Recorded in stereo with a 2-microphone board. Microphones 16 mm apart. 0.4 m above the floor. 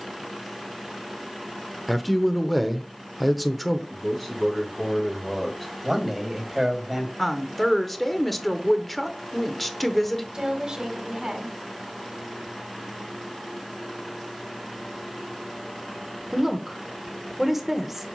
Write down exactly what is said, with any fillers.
After you went away, I had some trouble. Mostly buttered corn and hogs. One day, a caravan. On Thursday, Mister Woodchuck went to visit. Still the shape of your head. Look, what is this?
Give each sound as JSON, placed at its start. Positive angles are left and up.
{"t": 1.9, "sound": "a man speaking", "side_deg": 0, "distance_m": 0.8}
{"t": 3.9, "sound": "a man speaking", "side_deg": 5, "distance_m": 4.5}
{"t": 5.8, "sound": "a man speaking", "side_deg": -15, "distance_m": 2.0}
{"t": 7.2, "sound": "a woman speaking", "side_deg": 5, "distance_m": 0.9}
{"t": 10.3, "sound": "a woman speaking", "side_deg": -45, "distance_m": 2.0}
{"t": 16.3, "sound": "a woman speaking", "side_deg": -15, "distance_m": 1.2}